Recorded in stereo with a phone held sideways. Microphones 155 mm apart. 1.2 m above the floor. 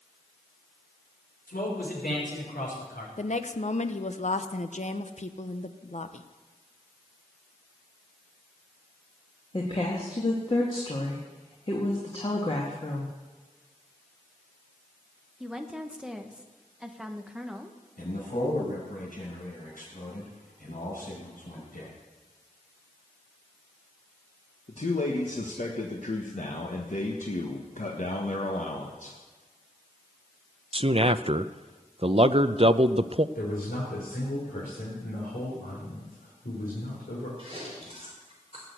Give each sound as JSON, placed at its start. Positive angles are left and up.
{"t": 1.5, "sound": "a man speaking", "side_deg": 85, "distance_m": 5.0}
{"t": 3.2, "sound": "a woman speaking", "side_deg": 55, "distance_m": 0.9}
{"t": 9.5, "sound": "a woman speaking", "side_deg": 40, "distance_m": 1.9}
{"t": 15.4, "sound": "a woman speaking", "side_deg": -5, "distance_m": 1.3}
{"t": 18.0, "sound": "a man speaking", "side_deg": 75, "distance_m": 5.0}
{"t": 24.7, "sound": "a man speaking", "side_deg": 60, "distance_m": 1.4}
{"t": 30.7, "sound": "a man speaking", "side_deg": -40, "distance_m": 0.5}
{"t": 33.4, "sound": "a man speaking", "side_deg": 80, "distance_m": 4.0}
{"t": 37.4, "sound": "chewing", "side_deg": -40, "distance_m": 4.5}